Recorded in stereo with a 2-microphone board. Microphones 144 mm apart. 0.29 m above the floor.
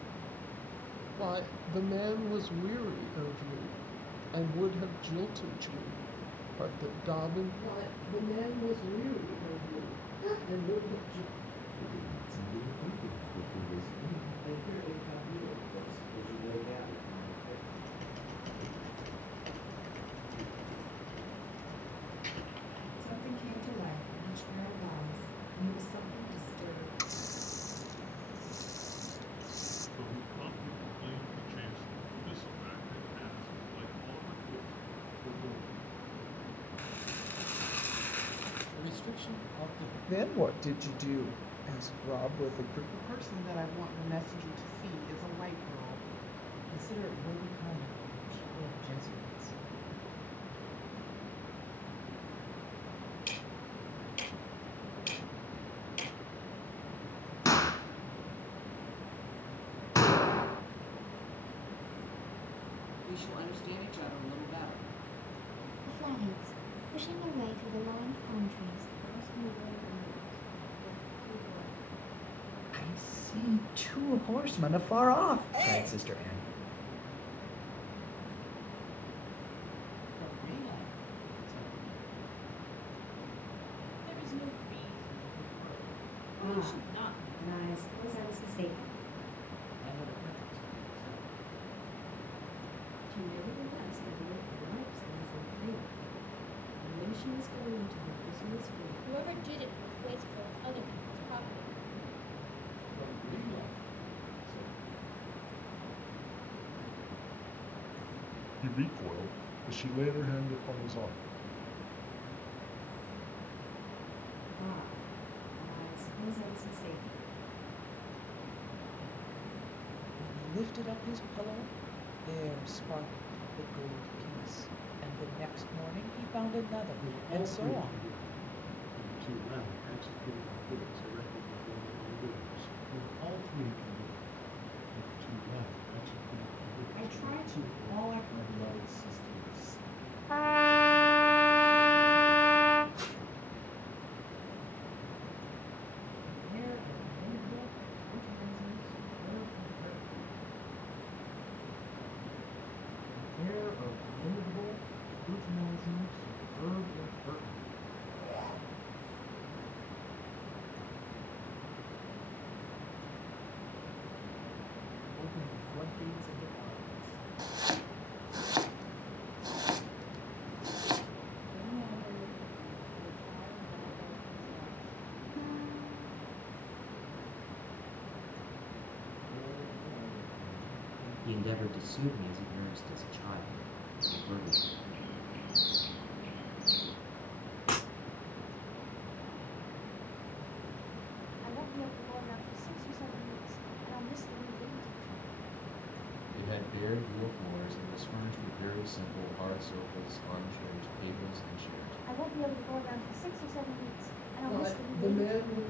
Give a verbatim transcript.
Why, the man was weary of you, and would have jilted you, but that Dobbin. Why, the man was weary of you, and would have jilted you. And here a copy of this, as you may have it. Something came to life in each pair of eyes, and it was something disturbed. So he promptly proclaimed the chancellor thistleback and asked, like Oliver Twist, for more. The restriction of the... Then what did you do? Asked Rob with a grip. The person that I want the messenger to see is a white girl, considered worthy conduct of the people of Jesuits. We shall understand each other a little better. The flatheads, pushing their way through the line of palm trees. Ask me one a minute. What you want? I see two horsemen afar off, cried Sister Anne. From Greenland, said William. There is no reason in the world why you should not know. Then I suppose I was mistaken. I have acquaintance there myself. She nevertheless had no remarks as in faith. And when she was going into her chrysalis grave... Whoever did it was wasteful of other people's property. From Greenland, said He recoiled as she laid her hand upon his arm. Ah, then I suppose I was mistaken. When he lifted up his pillow, there sparkled the gold piece, and the next morning he found another, and so on. When you see men executed like this, erected before their own doors, they were all three condemned. When you see men executed like this, I tried to, all I could. My beloved sister Lucia. A pair of commendable and tantalizing superb and perfect. A pair of commendable and scrutinizing, superb and pertinent. Open the floodgates of their eloquence. They no longer looked at him, but their fire died out of his eyes. More and more they came. He endeavored to soothe me as he nursed as a child, verbally. I won't be able to go now for six or seven weeks, and I'll miss the reading teacher. It had bare, real floors and was furnished with very simple hard sofas, armchairs, tables, and chairs. I won't be able to go around for six or seven weeks, and I'll miss the reading teacher.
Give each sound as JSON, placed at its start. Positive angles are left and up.
{"t": 1.2, "sound": "a woman speaking", "side_deg": -30, "distance_m": 1.0}
{"t": 7.6, "sound": "a woman speaking", "side_deg": 70, "distance_m": 10.0}
{"t": 10.2, "sound": "a gasp", "side_deg": 70, "distance_m": 6.5}
{"t": 11.8, "sound": "a man speaking", "side_deg": 65, "distance_m": 5.0}
{"t": 14.4, "sound": "a man speaking", "side_deg": 70, "distance_m": 7.5}
{"t": 17.6, "sound": "typing on a keyboard", "side_deg": -55, "distance_m": 3.0}
{"t": 23.0, "sound": "a woman speaking", "side_deg": 60, "distance_m": 5.5}
{"t": 27.0, "sound": "a running tap", "side_deg": 20, "distance_m": 0.7}
{"t": 30.0, "sound": "a man speaking", "side_deg": -5, "distance_m": 3.5}
{"t": 36.8, "sound": "dishes clattering", "side_deg": 10, "distance_m": 1.7}
{"t": 38.8, "sound": "a man speaking", "side_deg": 35, "distance_m": 1.7}
{"t": 40.1, "sound": "a woman speaking", "side_deg": 20, "distance_m": 1.1}
{"t": 42.9, "sound": "a woman speaking", "side_deg": -5, "distance_m": 1.7}
{"t": 46.6, "sound": "a woman speaking", "side_deg": 15, "distance_m": 1.6}
{"t": 53.3, "sound": "ticking", "side_deg": 65, "distance_m": 7.0}
{"t": 57.5, "sound": "a gunshot", "side_deg": 20, "distance_m": 1.2}
{"t": 63.1, "sound": "a woman speaking", "side_deg": 35, "distance_m": 3.5}
{"t": 65.9, "sound": "a woman speaking", "side_deg": -50, "distance_m": 2.0}
{"t": 69.0, "sound": "a woman speaking", "side_deg": 65, "distance_m": 3.0}
{"t": 72.7, "sound": "a man speaking", "side_deg": 10, "distance_m": 1.2}
{"t": 75.5, "sound": "a shout", "side_deg": -40, "distance_m": 1.4}
{"t": 80.2, "sound": "a man speaking", "side_deg": 50, "distance_m": 1.9}
{"t": 84.0, "sound": "a woman speaking", "side_deg": 50, "distance_m": 3.0}
{"t": 86.4, "sound": "a woman speaking", "side_deg": 60, "distance_m": 5.5}
{"t": 89.8, "sound": "a man speaking", "side_deg": 5, "distance_m": 3.5}
{"t": 93.1, "sound": "a woman speaking", "side_deg": -30, "distance_m": 3.5}
{"t": 99.0, "sound": "a woman speaking", "side_deg": -40, "distance_m": 1.5}
{"t": 103.0, "sound": "a man speaking", "side_deg": 50, "distance_m": 8.0}
{"t": 108.6, "sound": "a man speaking", "side_deg": 5, "distance_m": 1.3}
{"t": 114.6, "sound": "a woman speaking", "side_deg": 60, "distance_m": 6.5}
{"t": 120.2, "sound": "a woman speaking", "side_deg": 0, "distance_m": 1.1}
{"t": 127.0, "sound": "a man speaking", "side_deg": -10, "distance_m": 4.0}
{"t": 132.9, "sound": "a man speaking", "side_deg": -60, "distance_m": 2.5}
{"t": 136.9, "sound": "a woman speaking", "side_deg": -45, "distance_m": 4.0}
{"t": 138.3, "sound": "a man speaking", "side_deg": 40, "distance_m": 7.0}
{"t": 140.3, "sound": "a trumpet", "side_deg": 10, "distance_m": 1.3}
{"t": 142.9, "sound": "tape being pulled", "side_deg": -20, "distance_m": 3.0}
{"t": 146.3, "sound": "a man speaking", "side_deg": -65, "distance_m": 5.0}
{"t": 153.1, "sound": "a man speaking", "side_deg": 20, "distance_m": 1.7}
{"t": 158.1, "sound": "a zipper", "side_deg": 60, "distance_m": 6.5}
{"t": 165.0, "sound": "a man speaking", "side_deg": 15, "distance_m": 3.0}
{"t": 167.4, "sound": "chopping", "side_deg": -25, "distance_m": 1.4}
{"t": 171.5, "sound": "a woman speaking", "side_deg": -30, "distance_m": 5.0}
{"t": 175.3, "sound": "a guitar", "side_deg": 45, "distance_m": 8.0}
{"t": 179.3, "sound": "a man speaking", "side_deg": 40, "distance_m": 9.5}
{"t": 181.2, "sound": "a man speaking", "side_deg": -35, "distance_m": 3.0}
{"t": 184.0, "sound": "a bird", "side_deg": 75, "distance_m": 2.0}
{"t": 187.7, "sound": "breaking glass", "side_deg": 40, "distance_m": 8.0}
{"t": 191.4, "sound": "a woman speaking", "side_deg": 25, "distance_m": 2.0}
{"t": 196.4, "sound": "a man speaking", "side_deg": 35, "distance_m": 2.0}
{"t": 202.1, "sound": "a woman speaking", "side_deg": 15, "distance_m": 1.4}
{"t": 204.5, "sound": "a woman speaking", "side_deg": 25, "distance_m": 6.0}